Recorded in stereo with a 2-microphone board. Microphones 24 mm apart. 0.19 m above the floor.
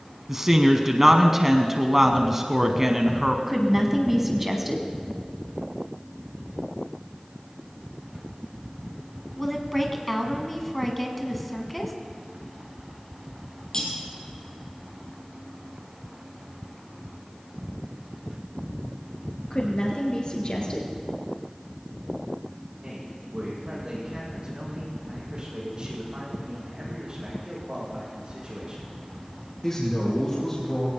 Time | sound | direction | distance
0.3 | a woman speaking | 15° right (ahead or behind) | 1.2 m
3.5 | a woman speaking | 10° right (ahead or behind) | 1.6 m
9.4 | a woman speaking | 5° left (ahead or behind) | 1.9 m
13.7 | cutlery clinking | 35° left (ahead or behind) | 3.5 m
19.5 | a woman speaking | 45° left (ahead or behind) | 3 m
22.8 | a man speaking | 45° right (ahead or behind) | 7 m
29.6 | a man speaking | 25° left (ahead or behind) | 4.5 m